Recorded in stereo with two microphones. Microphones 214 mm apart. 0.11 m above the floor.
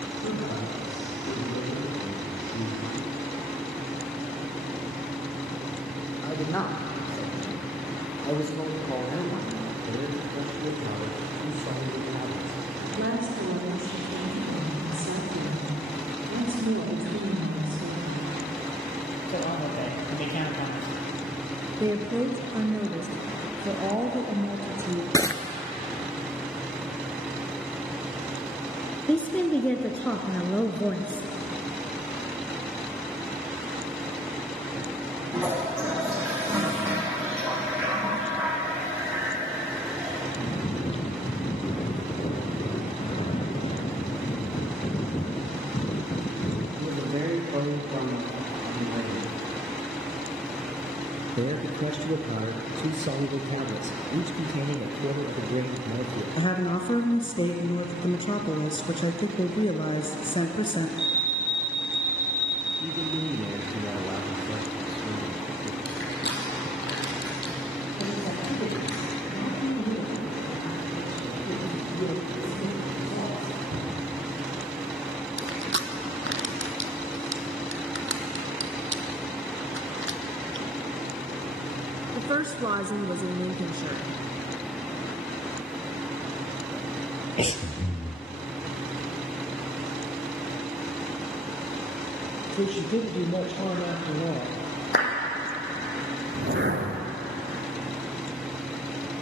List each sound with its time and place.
0.2 s a man speaking: 75° left (ahead or behind), 6.5 m
6.2 s a man speaking: 10° left (ahead or behind), 5 m
9.9 s a man speaking: 35° right (ahead or behind), 5.5 m
12.8 s a woman speaking: 65° right (ahead or behind), 6 m
19.3 s a man speaking: 40° left (ahead or behind), 4 m
21.8 s a woman speaking: 15° right (ahead or behind), 2 m
25.1 s crushing: 15° left (ahead or behind), 1.2 m
29.1 s a woman speaking: 5° left (ahead or behind), 1.8 m
35.3 s a toilet flushing: 10° right (ahead or behind), 5 m
40.4 s snoring: 25° left (ahead or behind), 1.9 m
46.8 s a man speaking: 25° right (ahead or behind), 4.5 m
51.4 s a man speaking: 35° right (ahead or behind), 1.9 m
56.4 s a woman speaking: 25° left (ahead or behind), 1.7 m
61.0 s a fire alarm: 55° left (ahead or behind), 4 m
62.8 s a man speaking: centre (ahead or behind), 3 m
65.8 s crushing: 50° left (ahead or behind), 4 m
68.0 s a man speaking: 35° left (ahead or behind), 6 m
73.7 s a cupboard door: 75° right (ahead or behind), 6.5 m
75.4 s crushing: 65° right (ahead or behind), 1.3 m
82.2 s a woman speaking: 20° right (ahead or behind), 1.1 m
87.4 s breathing: 30° left (ahead or behind), 1.2 m
92.5 s a woman speaking: 30° left (ahead or behind), 2 m
94.9 s a clap: 50° left (ahead or behind), 5 m
96.3 s a whoosh: 50° right (ahead or behind), 3.5 m